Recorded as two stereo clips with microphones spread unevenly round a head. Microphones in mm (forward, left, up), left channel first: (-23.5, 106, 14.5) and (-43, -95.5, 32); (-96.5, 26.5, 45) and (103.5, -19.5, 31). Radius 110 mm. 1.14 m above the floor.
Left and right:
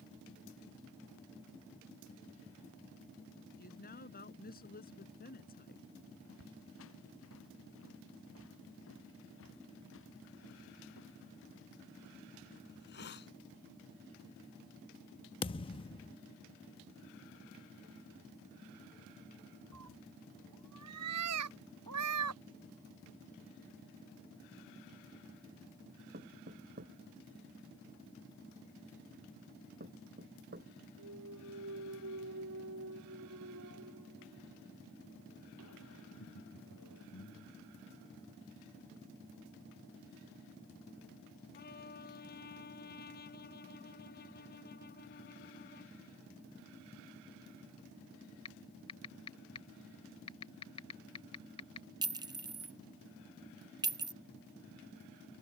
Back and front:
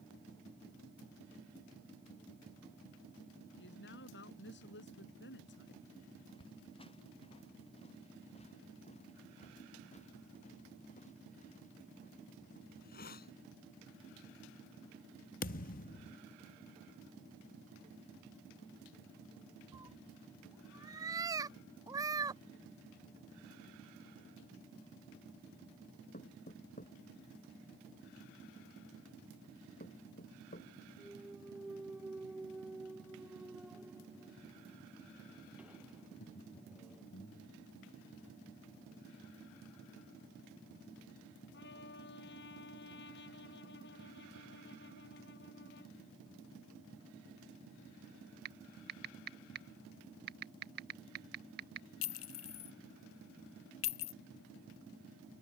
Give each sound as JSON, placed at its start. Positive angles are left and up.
{"t": 3.6, "sound": "a woman speaking", "azimuth_deg": 130}
{"t": 6.3, "sound": "footsteps", "azimuth_deg": 100}
{"t": 12.7, "sound": "a hiss", "azimuth_deg": 120}
{"t": 15.4, "sound": "a thud", "azimuth_deg": 145}
{"t": 19.7, "sound": "a cat meowing", "azimuth_deg": -90}
{"t": 26.1, "sound": "knocking", "azimuth_deg": -140}
{"t": 31.0, "sound": "a clunk", "azimuth_deg": -100}
{"t": 36.0, "sound": "laughter", "azimuth_deg": 110}
{"t": 41.5, "sound": "a trumpet", "azimuth_deg": 130}
{"t": 48.5, "sound": "typing on a keyboard", "azimuth_deg": 20}
{"t": 52.0, "sound": "a clink", "azimuth_deg": -165}